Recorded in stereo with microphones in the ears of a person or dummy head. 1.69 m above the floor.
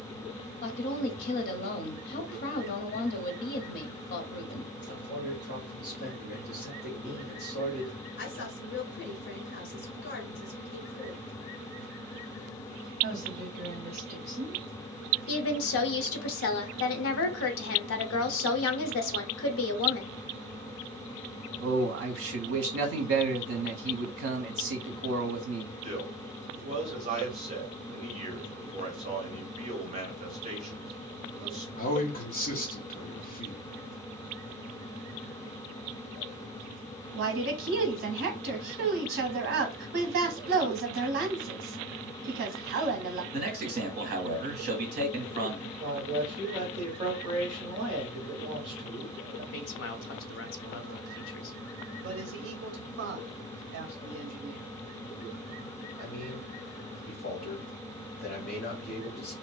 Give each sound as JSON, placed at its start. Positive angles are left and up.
{"t": 0.6, "sound": "a woman speaking", "side_deg": 55, "distance_m": 0.6}
{"t": 4.8, "sound": "a man speaking", "side_deg": 55, "distance_m": 1.4}
{"t": 8.2, "sound": "a woman speaking", "side_deg": 55, "distance_m": 1.2}
{"t": 13.0, "sound": "a woman speaking", "side_deg": -45, "distance_m": 0.9}
{"t": 15.3, "sound": "a woman speaking", "side_deg": 75, "distance_m": 0.6}
{"t": 21.6, "sound": "a man speaking", "side_deg": -65, "distance_m": 0.7}
{"t": 25.8, "sound": "a man speaking", "side_deg": -30, "distance_m": 1.1}
{"t": 31.8, "sound": "a man speaking", "side_deg": 45, "distance_m": 0.7}
{"t": 37.1, "sound": "a woman speaking", "side_deg": -55, "distance_m": 0.8}
{"t": 43.3, "sound": "a man speaking", "side_deg": -45, "distance_m": 1.0}
{"t": 45.8, "sound": "a man speaking", "side_deg": -30, "distance_m": 0.9}
{"t": 49.5, "sound": "a man speaking", "side_deg": 70, "distance_m": 0.6}
{"t": 52.0, "sound": "a man speaking", "side_deg": -60, "distance_m": 0.5}
{"t": 56.0, "sound": "a man speaking", "side_deg": 40, "distance_m": 1.3}